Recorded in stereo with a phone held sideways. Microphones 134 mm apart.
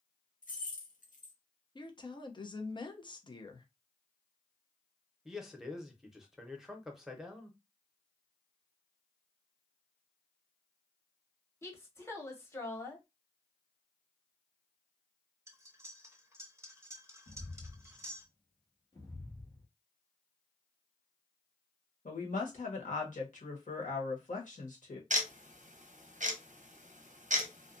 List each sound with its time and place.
0.4 s keys jangling: 75° left (ahead or behind), 0.7 m
1.8 s a woman speaking: 35° left (ahead or behind), 0.6 m
5.2 s a man speaking: 5° right (ahead or behind), 0.7 m
11.6 s a woman speaking: 20° left (ahead or behind), 0.9 m
15.5 s cutlery clinking: 20° right (ahead or behind), 0.6 m
17.3 s footsteps: 60° left (ahead or behind), 2 m; by 19.7 s centre (ahead or behind), 1.1 m
22.1 s a woman speaking: 75° left (ahead or behind), 1.2 m
25.1 s ticking: 70° right (ahead or behind), 0.5 m